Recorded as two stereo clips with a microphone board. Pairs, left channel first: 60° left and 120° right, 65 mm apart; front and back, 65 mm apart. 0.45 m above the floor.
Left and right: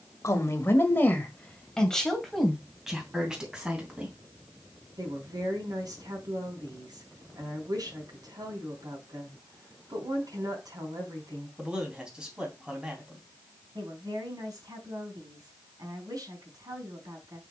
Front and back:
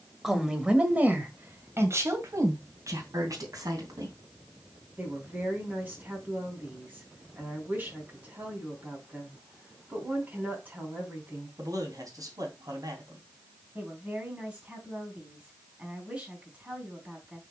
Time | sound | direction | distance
0.2 | a woman speaking | 95° left | 1.7 m
5.0 | a woman speaking | 120° right | 3.5 m
11.6 | a man speaking | 165° left | 3.5 m
13.8 | a woman speaking | 105° right | 4 m